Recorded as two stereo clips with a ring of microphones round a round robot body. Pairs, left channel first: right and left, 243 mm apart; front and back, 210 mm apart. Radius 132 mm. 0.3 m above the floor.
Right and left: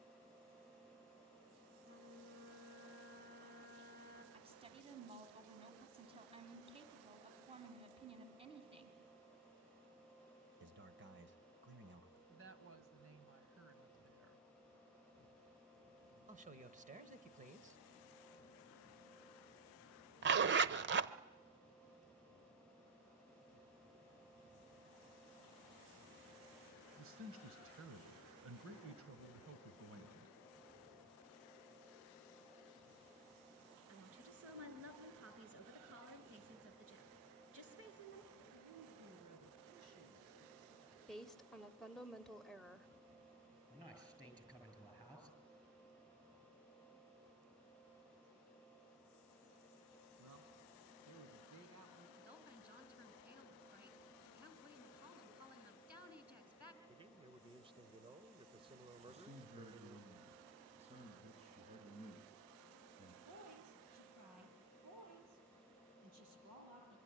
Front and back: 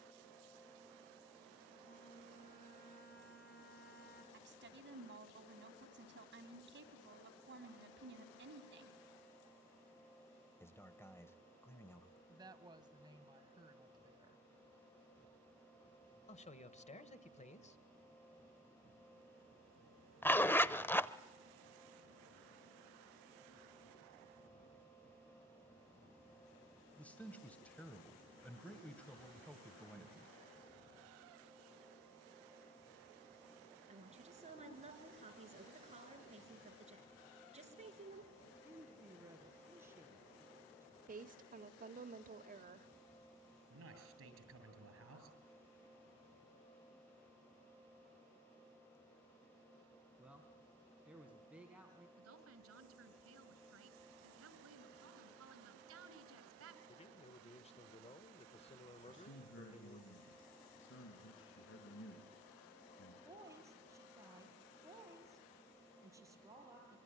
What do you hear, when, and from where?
1.8 s a flute: 40° left, 4 m
4.3 s a woman speaking: 155° left, 3 m
10.6 s a man speaking: 75° left, 2 m
12.3 s a woman speaking: 115° left, 2.5 m
16.3 s a man speaking: 45° left, 1.8 m
20.2 s a zipper: 80° left, 0.9 m
27.0 s a man speaking: 85° left, 2 m
33.9 s a woman speaking: 120° left, 5 m
38.3 s a woman speaking: 100° left, 5.5 m
41.1 s a woman speaking: straight behind, 1.2 m
43.7 s a man speaking: 165° left, 7 m
50.2 s a man speaking: 95° left, 3 m
52.2 s a woman speaking: 175° left, 3 m
56.9 s a man speaking: 35° left, 1.0 m
59.0 s a man speaking: 25° left, 4 m
63.2 s a woman speaking: 105° left, 7.5 m